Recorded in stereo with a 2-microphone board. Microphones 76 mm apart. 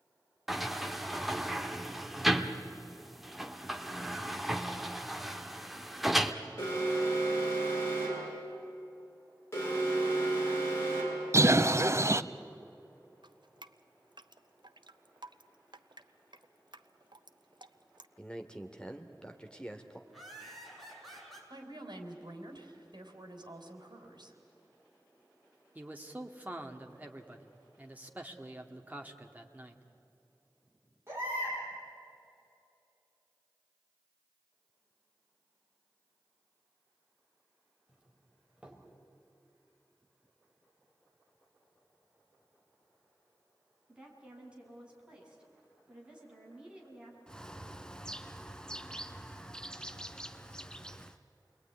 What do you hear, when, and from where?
0.5 s a sliding door: centre (ahead or behind), 1.3 m
6.6 s an alarm: 35° left (ahead or behind), 8 m
11.3 s a bird: 35° right (ahead or behind), 0.7 m
13.2 s dripping: 75° right (ahead or behind), 0.7 m
18.2 s a man speaking: 10° left (ahead or behind), 1.4 m
20.1 s laughter: centre (ahead or behind), 7 m
21.5 s a woman speaking: 65° right (ahead or behind), 3.5 m
25.8 s a man speaking: 20° right (ahead or behind), 1.4 m
31.1 s a baby crying: 30° right (ahead or behind), 10 m
37.9 s a doorbell: 10° right (ahead or behind), 3.5 m
43.9 s a woman speaking: 15° right (ahead or behind), 5.5 m
47.3 s a bird: 10° left (ahead or behind), 1.1 m